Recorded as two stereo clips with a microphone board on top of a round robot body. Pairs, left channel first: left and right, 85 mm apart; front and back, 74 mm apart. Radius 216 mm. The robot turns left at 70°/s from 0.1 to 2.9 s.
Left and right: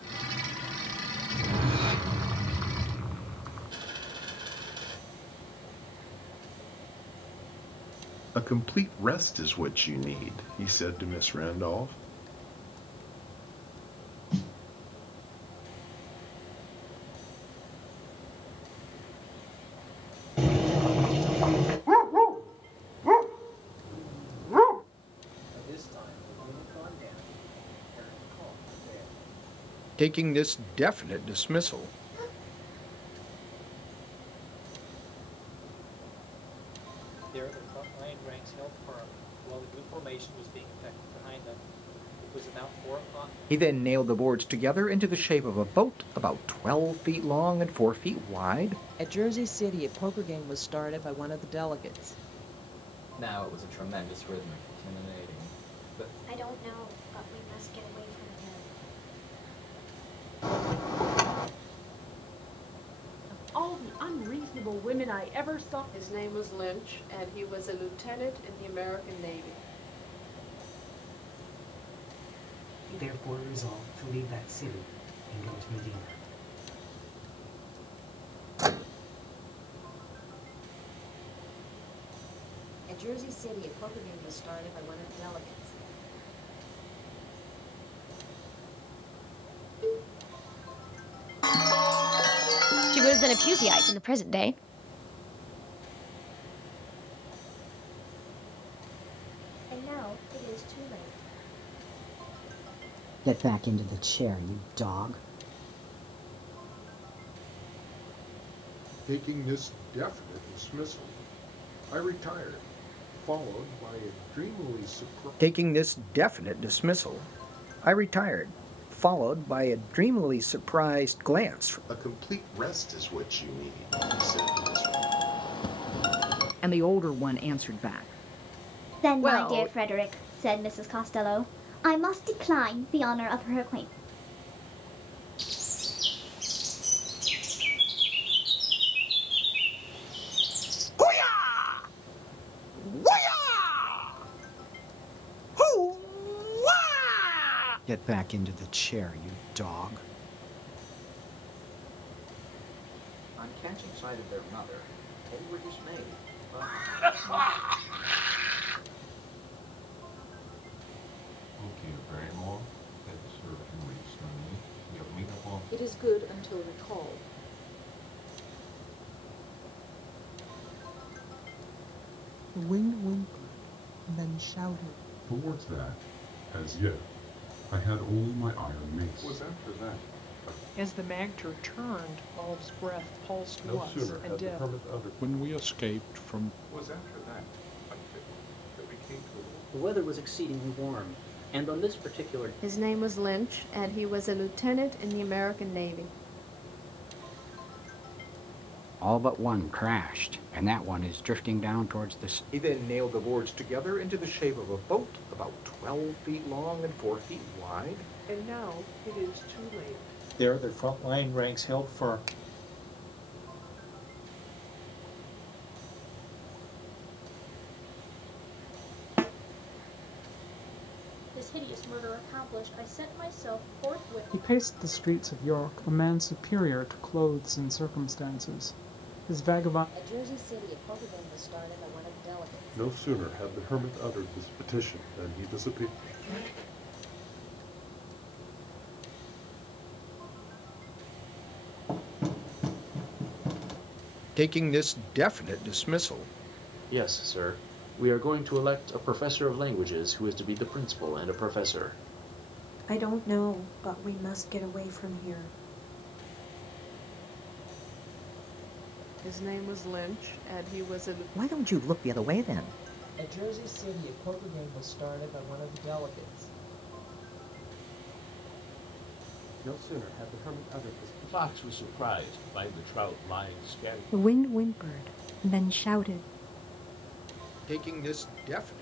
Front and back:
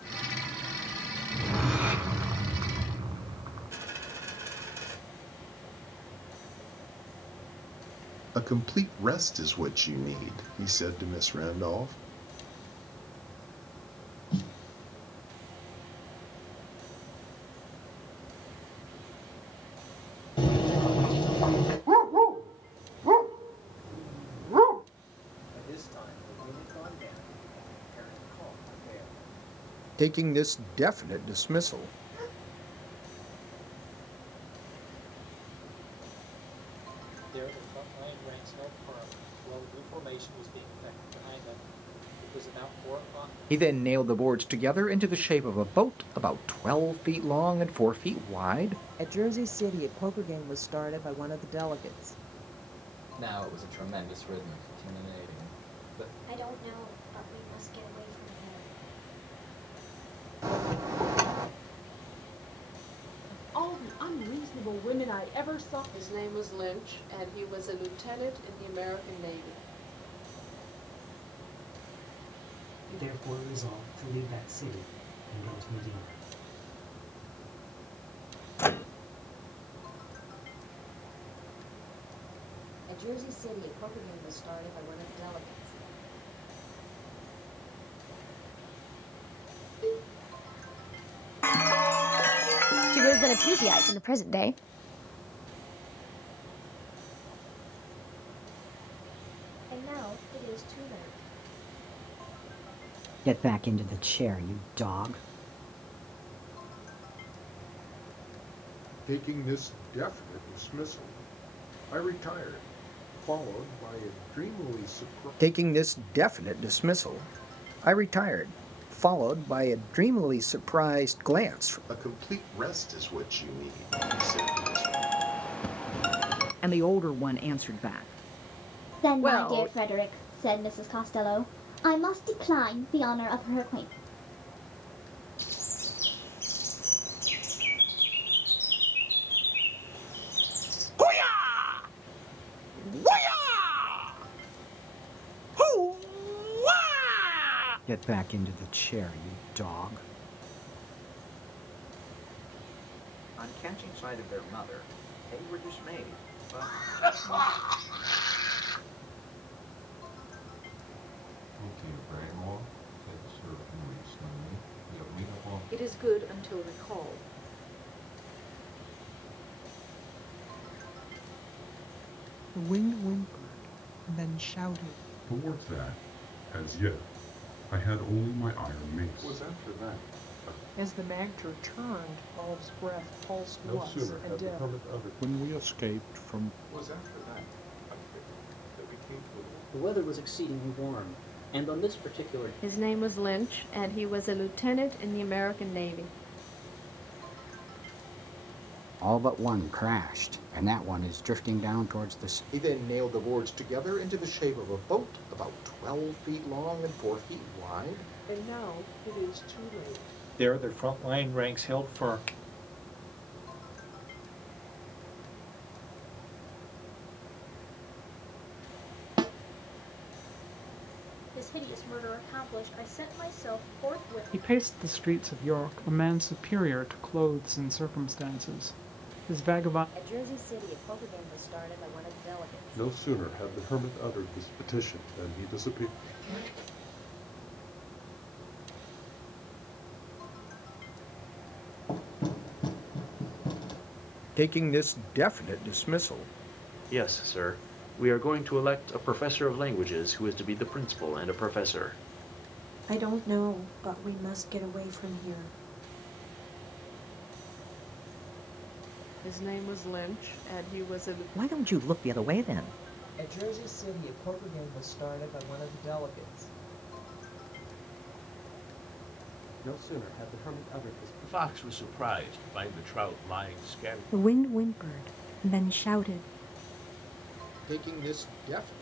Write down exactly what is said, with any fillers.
"A complete rest is what you need," he said to Miss Randolph. Taking this definite dismissal. There, the front line ranks held firm while the new formation was being effected behind them. It was about four o'clock. He then nailed the boards together into the shape of a boat about twelve feet long and four feet wide. At Jersey City, a poker game was started by one of the delegates. Now it was a tremendous rhythm, intimidating. But I don't know, but we must get away from him. All the unreasonable women I ever saw. His name was Lynch, and he was a lieutenant in the American Navy. He therefore resolved to leave that city and go to Medina. At Jersey City, a poker game was started by one of the delegates. She would have been a Puseyite in the present day. And now it is too late. Get back into the chair, you dog. Taking this definite dismissal, I retired, followed by a dreamily surprised... Taking this definite dismissal, I retired, followed by a dreamily surprised glance. A complete rest is what you need, he said to Miss Randolph. And the older one answered back. Then, well, my dear Frederick, said Missus Costello, I must decline the honor of her acquaintance. Hoo-yah! Woo-yah! Hoo-wah! Get back into the chair, you dog. On catching sight of their mother, they were dismayed, but... It is good until recalled. The wind whimpered and then shouted. Towards that, as yet, I had only my iron mace. It was after that. As the magter turned, Olive's breath pulsed no once sooner and death. When we escaped from... It was after that, I think, that we came to a little... The weather was exceedingly warm. And on this particular... His name was Lynch, and he was a lieutenant in the American Navy. All but one crashed, and that one is drifting down towards the... He then nailed the boards together into the shape of a boat about twelve feet long and four feet wide. And now it is too late. There, their front line ranks held firm. This hideous murder accomplished, I sent myself forthwith. He paced the streets of York, a man superior to clothes and circumstances. His vagabond... At Jersey City, a poker game was started by one of the delegates. No sooner had the hermit uttered this petition than he disappeared. Taking this definite dismissal. Yes, sir. We are going to elect a professor of languages who is to be the principal and a professor. I don't know, but we must get away from here. His name was Lynch, and he was a... Why don't you look the other way, then? At Jersey City, a poker game was started by one of the delegates. No sooner had the hermit uttered this... The fox was surprised to find the trout lying scattered. The wind whimpered, and then shouted. Taking this definite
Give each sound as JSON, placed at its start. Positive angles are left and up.
{"t": 1.3, "sound": "a whoosh", "azimuth_deg": -70, "distance_m": 3.5}
{"t": 3.7, "sound": "a dropped coin", "azimuth_deg": -125, "distance_m": 1.4}
{"t": 8.3, "sound": "a man speaking", "azimuth_deg": 155, "distance_m": 1.8}
{"t": 14.3, "sound": "a snare drum", "azimuth_deg": 0, "distance_m": 0.8}
{"t": 20.4, "sound": "boiling", "azimuth_deg": -5, "distance_m": 3.0}
{"t": 21.9, "sound": "a dog barking", "azimuth_deg": -170, "distance_m": 0.9}
{"t": 25.5, "sound": "a man speaking", "azimuth_deg": -50, "distance_m": 3.5}
{"t": 30.0, "sound": "a man speaking", "azimuth_deg": -165, "distance_m": 0.8}
{"t": 32.1, "sound": "a gasp", "azimuth_deg": 125, "distance_m": 4.5}
{"t": 37.3, "sound": "a man speaking", "azimuth_deg": 165, "distance_m": 3.5}
{"t": 43.5, "sound": "a man speaking", "azimuth_deg": -135, "distance_m": 1.2}
{"t": 49.0, "sound": "a woman speaking", "azimuth_deg": -175, "distance_m": 0.9}
{"t": 53.2, "sound": "a man speaking", "azimuth_deg": 155, "distance_m": 4.0}
{"t": 56.3, "sound": "a woman speaking", "azimuth_deg": 170, "distance_m": 5.0}
{"t": 60.4, "sound": "a bell", "azimuth_deg": 135, "distance_m": 4.0}
{"t": 63.3, "sound": "a woman speaking", "azimuth_deg": -15, "distance_m": 2.5}
{"t": 65.9, "sound": "a woman speaking", "azimuth_deg": 160, "distance_m": 4.5}
{"t": 72.9, "sound": "a man speaking", "azimuth_deg": 170, "distance_m": 5.0}
{"t": 78.6, "sound": "a microwave", "azimuth_deg": -50, "distance_m": 0.6}
{"t": 82.9, "sound": "a woman speaking", "azimuth_deg": 180, "distance_m": 4.0}
{"t": 89.8, "sound": "a cowbell", "azimuth_deg": -20, "distance_m": 3.5}
{"t": 91.4, "sound": "a chime", "azimuth_deg": 60, "distance_m": 1.2}
{"t": 92.9, "sound": "a woman speaking", "azimuth_deg": 10, "distance_m": 0.8}
{"t": 99.7, "sound": "a woman speaking", "azimuth_deg": 145, "distance_m": 4.5}
{"t": 103.2, "sound": "a man speaking", "azimuth_deg": -110, "distance_m": 0.9}
{"t": 109.1, "sound": "a man speaking", "azimuth_deg": -50, "distance_m": 2.5}
{"t": 115.4, "sound": "a man speaking", "azimuth_deg": -140, "distance_m": 0.9}
{"t": 121.9, "sound": "a man speaking", "azimuth_deg": 135, "distance_m": 3.5}
{"t": 123.9, "sound": "a ringtone", "azimuth_deg": 75, "distance_m": 0.7}
{"t": 126.6, "sound": "a woman speaking", "azimuth_deg": 40, "distance_m": 0.7}
{"t": 129.0, "sound": "a woman speaking", "azimuth_deg": -5, "distance_m": 1.4}
{"t": 135.4, "sound": "a bird", "azimuth_deg": 0, "distance_m": 1.2}
{"t": 141.0, "sound": "a shout", "azimuth_deg": 135, "distance_m": 1.0}
{"t": 147.9, "sound": "a man speaking", "azimuth_deg": 0, "distance_m": 0.7}
{"t": 153.4, "sound": "a man speaking", "azimuth_deg": -60, "distance_m": 2.5}
{"t": 156.6, "sound": "a cough", "azimuth_deg": -20, "distance_m": 3.0}
{"t": 161.6, "sound": "a man speaking", "azimuth_deg": 165, "distance_m": 5.5}
{"t": 165.7, "sound": "a woman speaking", "azimuth_deg": 110, "distance_m": 2.5}
{"t": 172.6, "sound": "a woman speaking", "azimuth_deg": -75, "distance_m": 1.0}
{"t": 175.3, "sound": "a man speaking", "azimuth_deg": -60, "distance_m": 4.5}
{"t": 179.1, "sound": "a man speaking", "azimuth_deg": 135, "distance_m": 4.5}
{"t": 180.8, "sound": "a woman speaking", "azimuth_deg": 175, "distance_m": 1.6}
{"t": 183.6, "sound": "a man speaking", "azimuth_deg": 155, "distance_m": 3.0}
{"t": 185.2, "sound": "a man speaking", "azimuth_deg": 170, "distance_m": 0.9}
{"t": 186.6, "sound": "a man speaking", "azimuth_deg": 165, "distance_m": 4.5}
{"t": 189.7, "sound": "a man speaking", "azimuth_deg": -5, "distance_m": 3.0}
{"t": 192.6, "sound": "a woman speaking", "azimuth_deg": -50, "distance_m": 1.5}
{"t": 199.0, "sound": "a man speaking", "azimuth_deg": -160, "distance_m": 0.9}
{"t": 202.5, "sound": "a man speaking", "azimuth_deg": -155, "distance_m": 2.0}
{"t": 208.3, "sound": "a woman speaking", "azimuth_deg": -25, "distance_m": 2.5}
{"t": 210.4, "sound": "a man speaking", "azimuth_deg": 115, "distance_m": 2.0}
{"t": 212.3, "sound": "a finger snap", "azimuth_deg": -60, "distance_m": 0.8}
{"t": 219.2, "sound": "a snare drum", "azimuth_deg": -155, "distance_m": 0.5}
{"t": 221.3, "sound": "a woman speaking", "azimuth_deg": -45, "distance_m": 2.5}
{"t": 224.3, "sound": "a woman speaking", "azimuth_deg": 110, "distance_m": 1.3}
{"t": 229.9, "sound": "a woman speaking", "azimuth_deg": -115, "distance_m": 2.0}
{"t": 232.8, "sound": "a man speaking", "azimuth_deg": -35, "distance_m": 2.0}
{"t": 236.0, "sound": "a squeak", "azimuth_deg": 155, "distance_m": 4.0}
{"t": 241.9, "sound": "knocking", "azimuth_deg": -5, "distance_m": 3.0}
{"t": 244.4, "sound": "a man speaking", "azimuth_deg": -5, "distance_m": 1.0}
{"t": 246.9, "sound": "a man speaking", "azimuth_deg": -65, "distance_m": 2.0}
{"t": 252.9, "sound": "a woman speaking", "azimuth_deg": 145, "distance_m": 1.9}
{"t": 259.2, "sound": "a woman speaking", "azimuth_deg": -45, "distance_m": 1.5}
{"t": 261.4, "sound": "a man speaking", "azimuth_deg": -130, "distance_m": 0.7}
{"t": 263.2, "sound": "a woman speaking", "azimuth_deg": -50, "distance_m": 3.5}
{"t": 269.6, "sound": "a man speaking", "azimuth_deg": -40, "distance_m": 2.0}
{"t": 271.2, "sound": "a man speaking", "azimuth_deg": 100, "distance_m": 2.5}
{"t": 274.1, "sound": "a woman speaking", "azimuth_deg": 35, "distance_m": 1.1}
{"t": 277.7, "sound": "a man speaking", "azimuth_deg": 175, "distance_m": 1.9}